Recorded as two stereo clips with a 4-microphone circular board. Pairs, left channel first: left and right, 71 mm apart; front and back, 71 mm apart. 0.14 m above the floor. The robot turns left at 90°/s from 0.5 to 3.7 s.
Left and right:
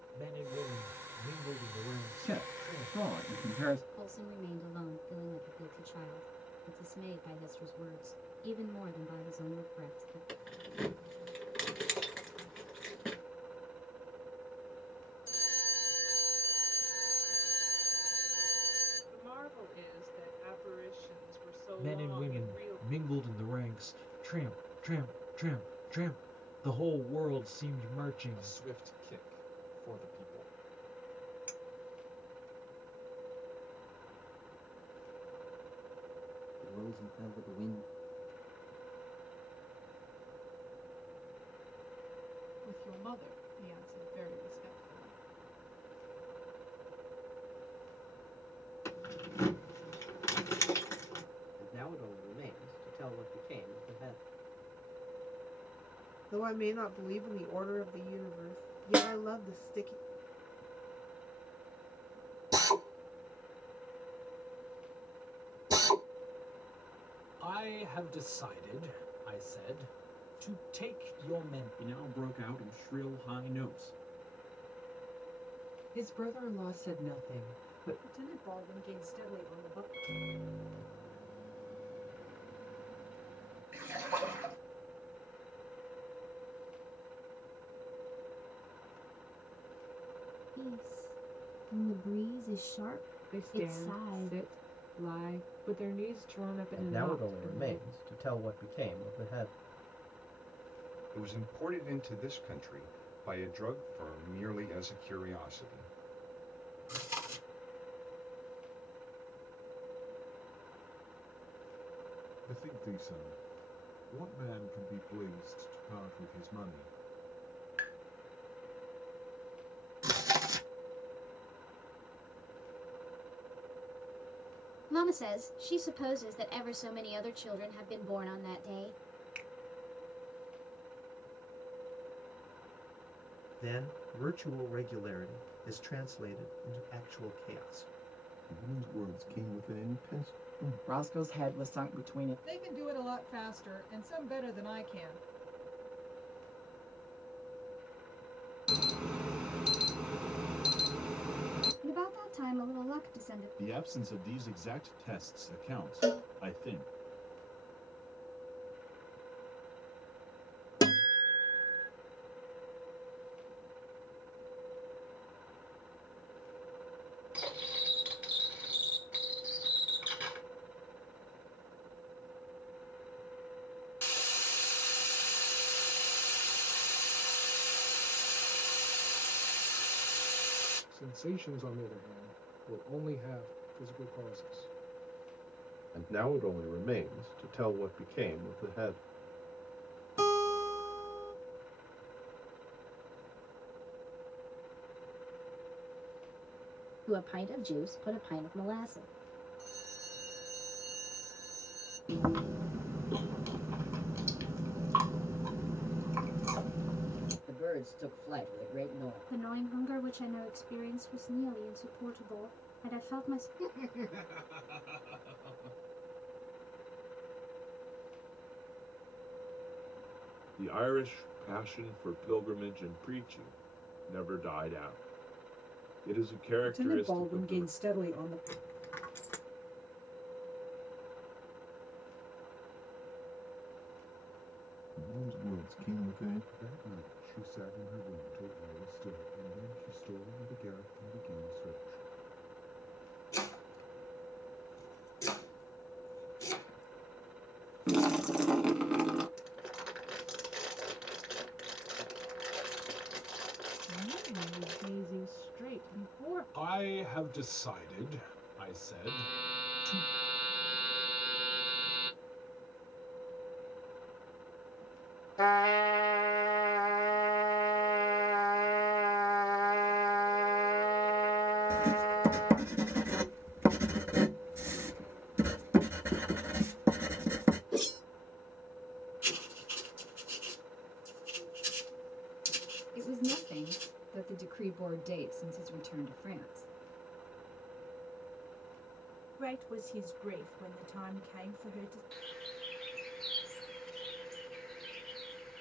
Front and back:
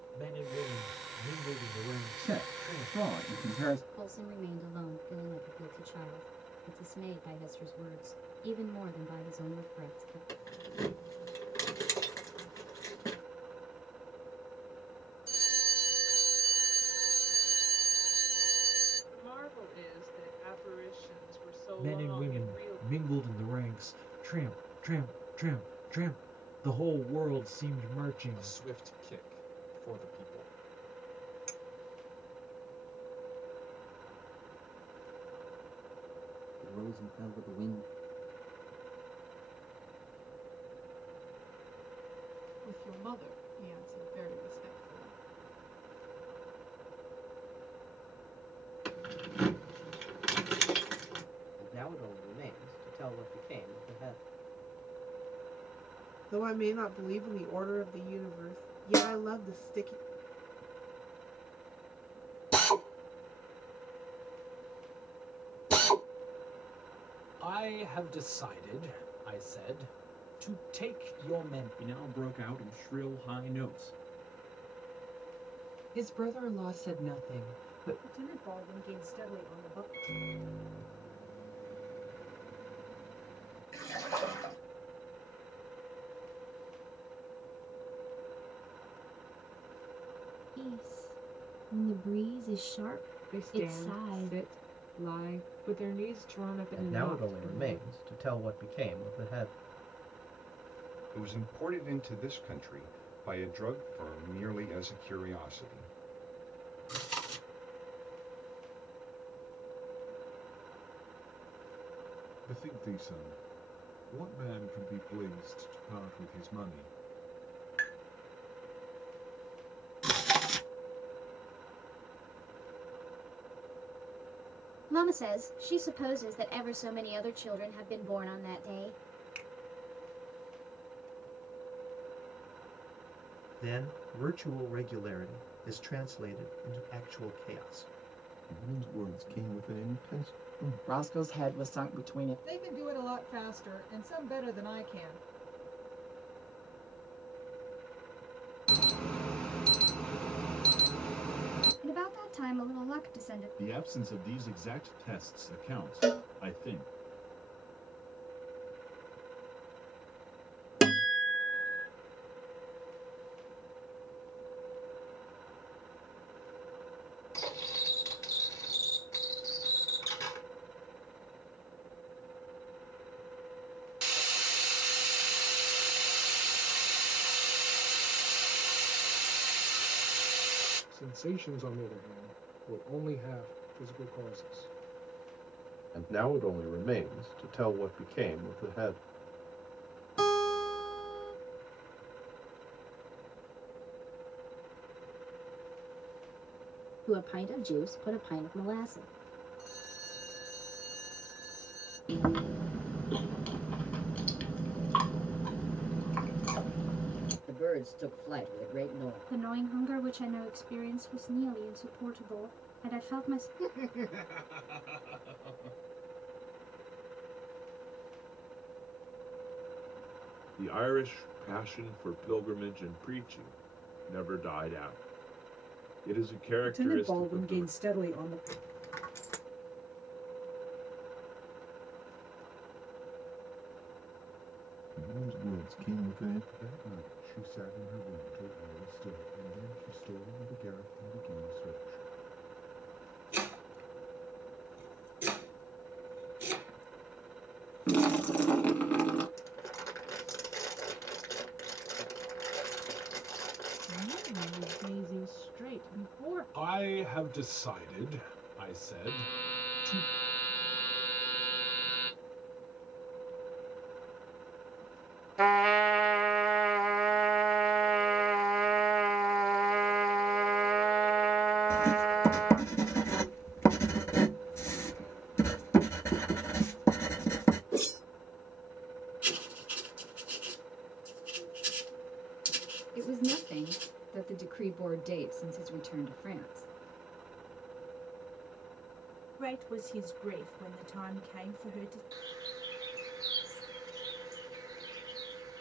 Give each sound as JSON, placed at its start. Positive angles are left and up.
{"t": 0.1, "sound": "a man speaking", "azimuth_deg": -80, "distance_m": 1.5}
{"t": 2.2, "sound": "a man speaking", "azimuth_deg": 135, "distance_m": 2.0}
{"t": 3.9, "sound": "a woman speaking", "azimuth_deg": 140, "distance_m": 1.4}
{"t": 10.3, "sound": "keys jangling", "azimuth_deg": 5, "distance_m": 1.5}
{"t": 15.3, "sound": "a bell", "azimuth_deg": 45, "distance_m": 1.6}
{"t": 19.1, "sound": "a woman speaking", "azimuth_deg": -60, "distance_m": 1.6}
{"t": 21.8, "sound": "a man speaking", "azimuth_deg": -170, "distance_m": 1.4}
{"t": 28.4, "sound": "a man speaking", "azimuth_deg": 65, "distance_m": 1.0}
{"t": 31.5, "sound": "a clink", "azimuth_deg": -65, "distance_m": 0.8}
{"t": 36.6, "sound": "a man speaking", "azimuth_deg": 170, "distance_m": 1.4}
{"t": 42.6, "sound": "a woman speaking", "azimuth_deg": 135, "distance_m": 1.6}
{"t": 48.9, "sound": "keys jangling", "azimuth_deg": 90, "distance_m": 1.2}
{"t": 51.6, "sound": "a man speaking", "azimuth_deg": 40, "distance_m": 1.4}
{"t": 56.3, "sound": "a woman speaking", "azimuth_deg": 70, "distance_m": 1.6}
{"t": 58.9, "sound": "a snare drum", "azimuth_deg": -20, "distance_m": 0.8}
{"t": 62.5, "sound": "a drill", "azimuth_deg": -70, "distance_m": 1.3}
{"t": 67.4, "sound": "a man speaking", "azimuth_deg": -130, "distance_m": 1.2}
{"t": 71.8, "sound": "a man speaking", "azimuth_deg": 50, "distance_m": 1.7}
{"t": 76.0, "sound": "a woman speaking", "azimuth_deg": 95, "distance_m": 1.2}
{"t": 78.0, "sound": "a woman speaking", "azimuth_deg": -165, "distance_m": 1.1}
{"t": 79.9, "sound": "a microwave", "azimuth_deg": -30, "distance_m": 1.5}
{"t": 83.7, "sound": "a splash", "azimuth_deg": -30, "distance_m": 1.2}
{"t": 90.6, "sound": "a woman speaking", "azimuth_deg": 100, "distance_m": 1.4}
{"t": 93.3, "sound": "a woman speaking", "azimuth_deg": -50, "distance_m": 1.1}
{"t": 96.8, "sound": "a man speaking", "azimuth_deg": 110, "distance_m": 1.2}
{"t": 101.1, "sound": "a man speaking", "azimuth_deg": -145, "distance_m": 1.3}
{"t": 106.9, "sound": "chewing", "azimuth_deg": -70, "distance_m": 1.6}
{"t": 112.5, "sound": "a man speaking", "azimuth_deg": 75, "distance_m": 1.3}
{"t": 117.8, "sound": "tapping", "azimuth_deg": -40, "distance_m": 0.6}
{"t": 120.0, "sound": "chewing", "azimuth_deg": -80, "distance_m": 0.6}
{"t": 124.9, "sound": "a woman speaking", "azimuth_deg": -170, "distance_m": 1.5}
{"t": 129.3, "sound": "a finger snap", "azimuth_deg": -145, "distance_m": 1.1}
{"t": 133.6, "sound": "a man speaking", "azimuth_deg": 115, "distance_m": 1.5}
{"t": 138.5, "sound": "a man speaking", "azimuth_deg": -110, "distance_m": 1.5}
{"t": 140.9, "sound": "a woman speaking", "azimuth_deg": -65, "distance_m": 1.1}
{"t": 142.4, "sound": "a woman speaking", "azimuth_deg": -155, "distance_m": 1.8}
{"t": 148.7, "sound": "an alarm", "azimuth_deg": -40, "distance_m": 0.7}
{"t": 151.8, "sound": "a woman speaking", "azimuth_deg": -105, "distance_m": 1.6}
{"t": 153.6, "sound": "a man speaking", "azimuth_deg": 5, "distance_m": 1.1}
{"t": 156.0, "sound": "a cowbell", "azimuth_deg": -90, "distance_m": 1.3}
{"t": 160.8, "sound": "a guitar", "azimuth_deg": 95, "distance_m": 0.7}
{"t": 167.3, "sound": "cutlery clinking", "azimuth_deg": -25, "distance_m": 1.3}
{"t": 174.0, "sound": "frying", "azimuth_deg": 110, "distance_m": 1.0}
{"t": 180.9, "sound": "a man speaking", "azimuth_deg": -35, "distance_m": 1.1}
{"t": 185.9, "sound": "a man speaking", "azimuth_deg": -75, "distance_m": 1.3}
{"t": 190.2, "sound": "a guitar", "azimuth_deg": -70, "distance_m": 1.9}
{"t": 197.1, "sound": "a woman speaking", "azimuth_deg": -40, "distance_m": 1.4}
{"t": 199.6, "sound": "a bell", "azimuth_deg": -115, "distance_m": 1.5}
{"t": 202.1, "sound": "chewing", "azimuth_deg": -60, "distance_m": 0.5}
{"t": 207.5, "sound": "a man speaking", "azimuth_deg": -75, "distance_m": 1.6}
{"t": 209.3, "sound": "a woman speaking", "azimuth_deg": 120, "distance_m": 1.3}
{"t": 213.6, "sound": "laughter", "azimuth_deg": -50, "distance_m": 1.6}
{"t": 220.6, "sound": "a man speaking", "azimuth_deg": -35, "distance_m": 1.1}
{"t": 226.6, "sound": "a woman speaking", "azimuth_deg": -150, "distance_m": 1.1}
{"t": 228.5, "sound": "a dropped coin", "azimuth_deg": 40, "distance_m": 0.6}
{"t": 235.0, "sound": "a man speaking", "azimuth_deg": 110, "distance_m": 1.9}
{"t": 236.5, "sound": "a man speaking", "azimuth_deg": 40, "distance_m": 1.2}
{"t": 243.3, "sound": "chopping", "azimuth_deg": 120, "distance_m": 0.9}
{"t": 247.9, "sound": "a splash", "azimuth_deg": -20, "distance_m": 0.8}
{"t": 249.4, "sound": "crumpling", "azimuth_deg": -10, "distance_m": 1.3}
{"t": 253.9, "sound": "a woman speaking", "azimuth_deg": 115, "distance_m": 1.9}
{"t": 256.5, "sound": "a man speaking", "azimuth_deg": 150, "distance_m": 1.2}
{"t": 259.1, "sound": "a buzzer", "azimuth_deg": -25, "distance_m": 0.6}
{"t": 265.4, "sound": "a trumpet", "azimuth_deg": 95, "distance_m": 0.8}
{"t": 271.7, "sound": "writing", "azimuth_deg": -40, "distance_m": 0.9}
{"t": 277.7, "sound": "a whoosh", "azimuth_deg": 5, "distance_m": 1.8}
{"t": 279.2, "sound": "writing", "azimuth_deg": -125, "distance_m": 0.9}
{"t": 282.9, "sound": "a woman speaking", "azimuth_deg": -75, "distance_m": 1.4}
{"t": 289.4, "sound": "a woman speaking", "azimuth_deg": -120, "distance_m": 1.7}
{"t": 292.1, "sound": "a bird", "azimuth_deg": 175, "distance_m": 0.6}